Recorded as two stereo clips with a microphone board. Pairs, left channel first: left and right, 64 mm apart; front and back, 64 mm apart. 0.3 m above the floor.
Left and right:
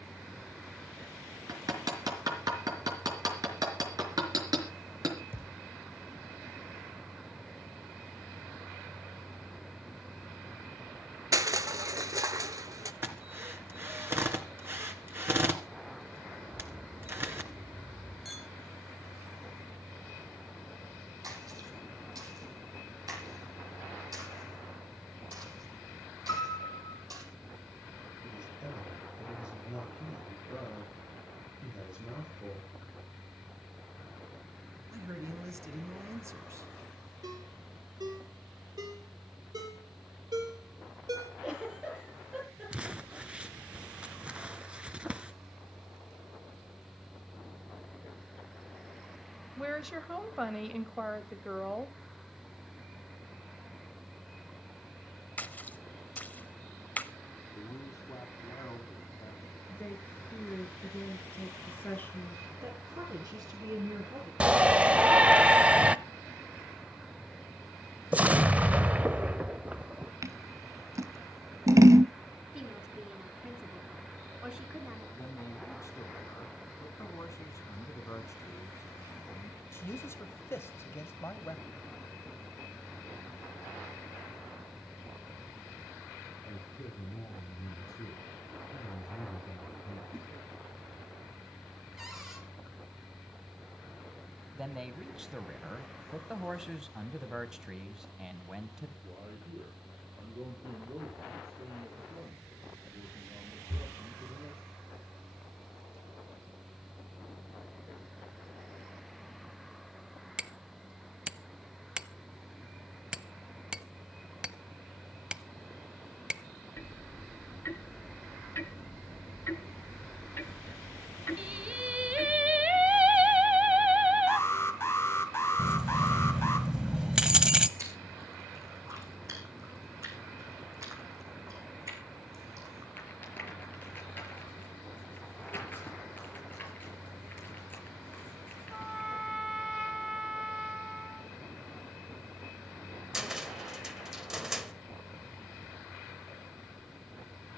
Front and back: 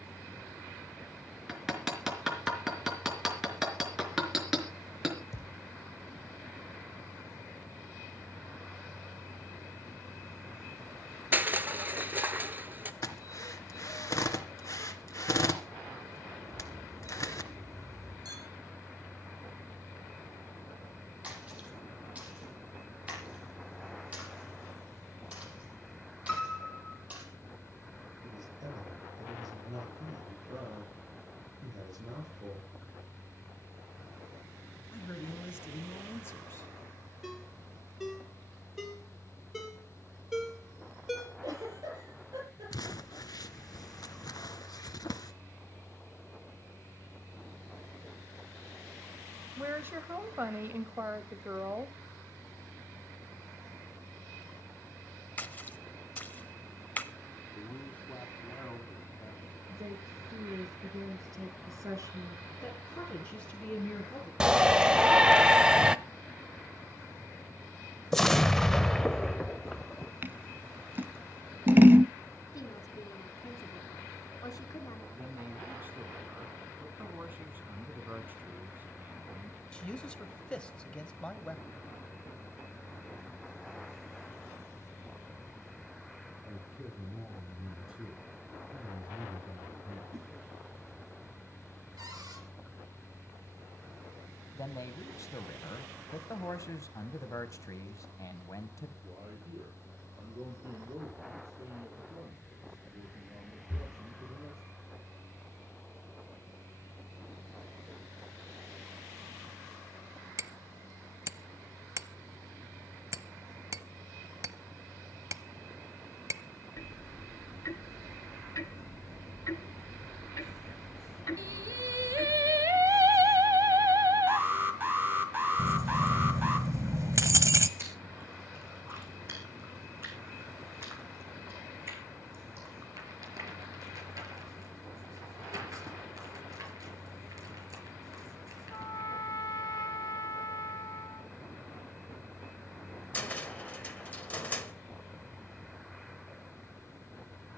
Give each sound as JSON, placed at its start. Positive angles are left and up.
{"t": 1.5, "sound": "hammering", "azimuth_deg": -95, "distance_m": 4.5}
{"t": 5.3, "sound": "a thud", "azimuth_deg": -35, "distance_m": 4.5}
{"t": 11.3, "sound": "crushing", "azimuth_deg": -120, "distance_m": 0.8}
{"t": 13.0, "sound": "a drill", "azimuth_deg": -35, "distance_m": 2.0}
{"t": 16.4, "sound": "a bird", "azimuth_deg": -150, "distance_m": 7.5}
{"t": 18.2, "sound": "a clink", "azimuth_deg": -175, "distance_m": 4.5}
{"t": 21.2, "sound": "a splash", "azimuth_deg": -110, "distance_m": 7.5}
{"t": 26.3, "sound": "a piano", "azimuth_deg": 75, "distance_m": 3.0}
{"t": 28.2, "sound": "a man speaking", "azimuth_deg": -165, "distance_m": 7.5}
{"t": 34.9, "sound": "a man speaking", "azimuth_deg": -50, "distance_m": 2.5}
{"t": 37.2, "sound": "a ringtone", "azimuth_deg": -95, "distance_m": 4.5}
{"t": 41.4, "sound": "a giggle", "azimuth_deg": -165, "distance_m": 7.5}
{"t": 42.7, "sound": "crumpling", "azimuth_deg": -15, "distance_m": 1.0}
{"t": 49.6, "sound": "a woman speaking", "azimuth_deg": -170, "distance_m": 1.3}
{"t": 55.4, "sound": "a splash", "azimuth_deg": 45, "distance_m": 1.1}
{"t": 57.5, "sound": "a man speaking", "azimuth_deg": 65, "distance_m": 2.5}
{"t": 59.7, "sound": "a woman speaking", "azimuth_deg": 150, "distance_m": 3.5}
{"t": 62.6, "sound": "a woman speaking", "azimuth_deg": -70, "distance_m": 7.0}
{"t": 64.4, "sound": "a shout", "azimuth_deg": -125, "distance_m": 0.9}
{"t": 68.1, "sound": "an explosion", "azimuth_deg": -75, "distance_m": 0.6}
{"t": 70.2, "sound": "scissors", "azimuth_deg": -120, "distance_m": 0.8}
{"t": 72.5, "sound": "a woman speaking", "azimuth_deg": -20, "distance_m": 3.0}
{"t": 75.2, "sound": "a man speaking", "azimuth_deg": 125, "distance_m": 2.5}
{"t": 79.7, "sound": "a man speaking", "azimuth_deg": 70, "distance_m": 1.7}
{"t": 86.4, "sound": "a man speaking", "azimuth_deg": 100, "distance_m": 6.5}
{"t": 90.1, "sound": "a whoosh", "azimuth_deg": 165, "distance_m": 2.0}
{"t": 92.0, "sound": "a cupboard door", "azimuth_deg": -175, "distance_m": 5.0}
{"t": 94.5, "sound": "a man speaking", "azimuth_deg": -10, "distance_m": 1.8}
{"t": 99.0, "sound": "a man speaking", "azimuth_deg": -135, "distance_m": 6.5}
{"t": 103.7, "sound": "breathing", "azimuth_deg": -115, "distance_m": 2.5}
{"t": 110.4, "sound": "hammering", "azimuth_deg": -160, "distance_m": 0.8}
{"t": 116.8, "sound": "ticking", "azimuth_deg": 40, "distance_m": 1.4}
{"t": 121.4, "sound": "singing", "azimuth_deg": -155, "distance_m": 1.1}
{"t": 124.3, "sound": "an alarm", "azimuth_deg": 130, "distance_m": 2.0}
{"t": 125.6, "sound": "keys jangling", "azimuth_deg": -165, "distance_m": 1.0}
{"t": 127.8, "sound": "chewing", "azimuth_deg": -130, "distance_m": 4.0}
{"t": 133.0, "sound": "a rattle", "azimuth_deg": 150, "distance_m": 5.5}
{"t": 138.7, "sound": "a trumpet", "azimuth_deg": -10, "distance_m": 3.0}
{"t": 143.1, "sound": "a cupboard door", "azimuth_deg": -20, "distance_m": 1.5}